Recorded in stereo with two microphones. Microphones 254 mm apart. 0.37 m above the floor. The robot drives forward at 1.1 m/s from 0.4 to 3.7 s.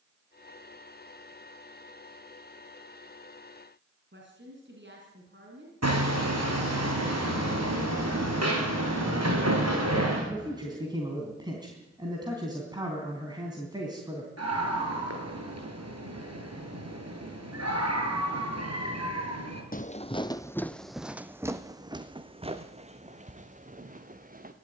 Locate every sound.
4.1 s a woman speaking: 45° right (ahead or behind), 4.5 m
5.8 s hammering: 80° right, 7 m
10.3 s a man speaking: 15° right (ahead or behind), 3.5 m
14.4 s a scream: 75° right (ahead or behind), 7.5 m
19.7 s footsteps: 35° left (ahead or behind), 0.9 m; by 24.5 s 35° right (ahead or behind), 2.5 m